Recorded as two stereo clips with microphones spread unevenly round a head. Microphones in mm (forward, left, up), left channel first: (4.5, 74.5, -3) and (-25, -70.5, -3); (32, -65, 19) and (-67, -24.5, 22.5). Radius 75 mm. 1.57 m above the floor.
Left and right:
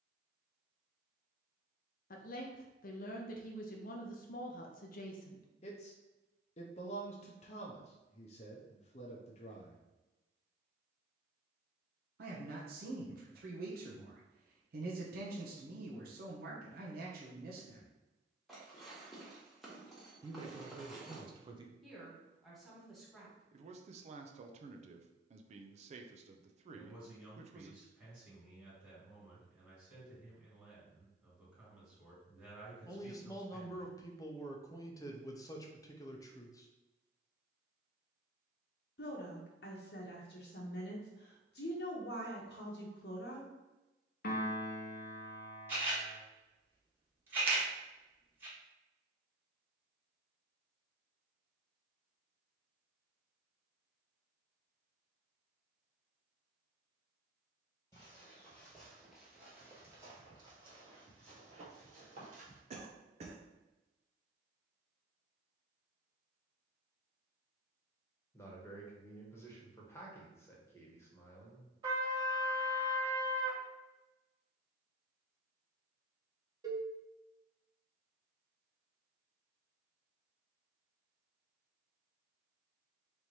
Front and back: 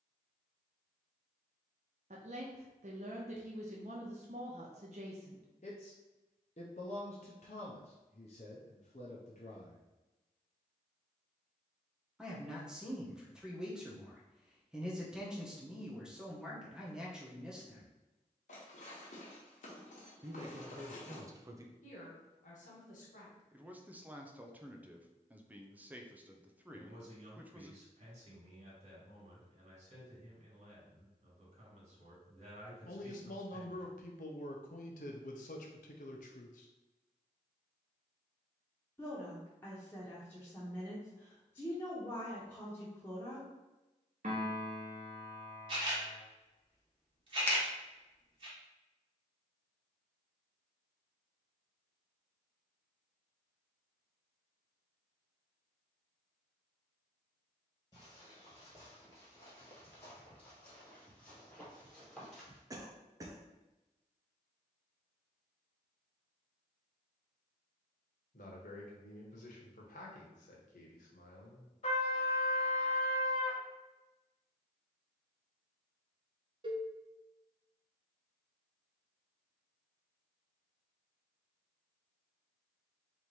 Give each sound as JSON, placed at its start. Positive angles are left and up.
{"t": 2.1, "sound": "a woman speaking", "azimuth_deg": 110, "distance_m": 0.6}
{"t": 5.6, "sound": "a man speaking", "azimuth_deg": 30, "distance_m": 0.6}
{"t": 12.2, "sound": "a man speaking", "azimuth_deg": -120, "distance_m": 0.9}
{"t": 18.5, "sound": "dishes clattering", "azimuth_deg": -15, "distance_m": 1.3}
{"t": 20.2, "sound": "a man speaking", "azimuth_deg": -155, "distance_m": 0.7}
{"t": 21.8, "sound": "a woman speaking", "azimuth_deg": -10, "distance_m": 1.6}
{"t": 23.5, "sound": "a man speaking", "azimuth_deg": -130, "distance_m": 0.6}
{"t": 26.7, "sound": "a man speaking", "azimuth_deg": 180, "distance_m": 2.0}
{"t": 32.9, "sound": "a man speaking", "azimuth_deg": 10, "distance_m": 0.6}
{"t": 39.0, "sound": "a woman speaking", "azimuth_deg": 55, "distance_m": 0.9}
{"t": 44.2, "sound": "a piano", "azimuth_deg": 110, "distance_m": 0.8}
{"t": 45.7, "sound": "a camera shutter", "azimuth_deg": -175, "distance_m": 1.8}
{"t": 47.5, "sound": "a finger snap", "azimuth_deg": -90, "distance_m": 1.2}
{"t": 57.9, "sound": "footsteps", "azimuth_deg": 20, "distance_m": 1.8}
{"t": 62.7, "sound": "a cough", "azimuth_deg": -145, "distance_m": 0.6}
{"t": 68.3, "sound": "a man speaking", "azimuth_deg": 5, "distance_m": 1.1}
{"t": 71.8, "sound": "a trumpet", "azimuth_deg": -40, "distance_m": 1.5}
{"t": 76.6, "sound": "a cowbell", "azimuth_deg": -170, "distance_m": 0.9}